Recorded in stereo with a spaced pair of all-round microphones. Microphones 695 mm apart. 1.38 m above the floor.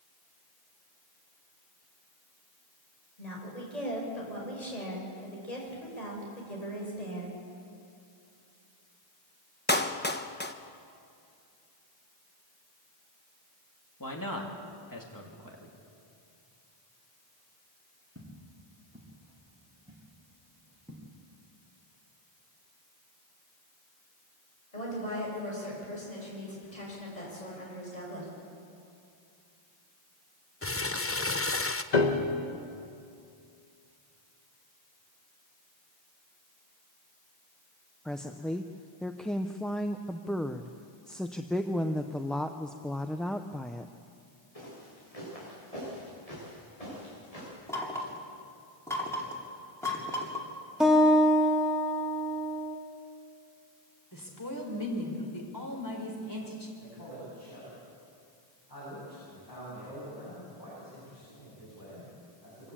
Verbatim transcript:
Not what we give, but what we share, for the gift without the giver is bare. Why not? Asked Moby quietly. I want to buy it for a certain personage who needs protection of that sword under his doublet. Presently, there came flying a bird, such a big one that the lot was blotted out by it. The spoiled minion of the Almighty's anti-chief. I wish we found the old man quite as interesting in his way as the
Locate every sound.
3.2 s a woman speaking: 70° left (ahead or behind), 5.5 m
9.7 s a clap: 15° left (ahead or behind), 1.0 m
14.0 s a man speaking: 30° left (ahead or behind), 3 m
18.1 s footsteps: 15° right (ahead or behind), 6.5 m; by 21.0 s 5° left (ahead or behind), 5.5 m
24.7 s a woman speaking: 90° left, 7.5 m
30.6 s crumpling: 20° left (ahead or behind), 0.6 m
31.9 s a piano: 85° left, 1.7 m
38.0 s a woman speaking: centre (ahead or behind), 0.6 m
44.5 s footsteps: 55° left (ahead or behind), 8 m; by 47.5 s 60° left (ahead or behind), 9.5 m
47.7 s knocking: 5° left (ahead or behind), 3 m
50.8 s a guitar: centre (ahead or behind), 2.5 m
54.1 s a woman speaking: 30° left (ahead or behind), 4 m
56.8 s a man speaking: 35° left (ahead or behind), 10 m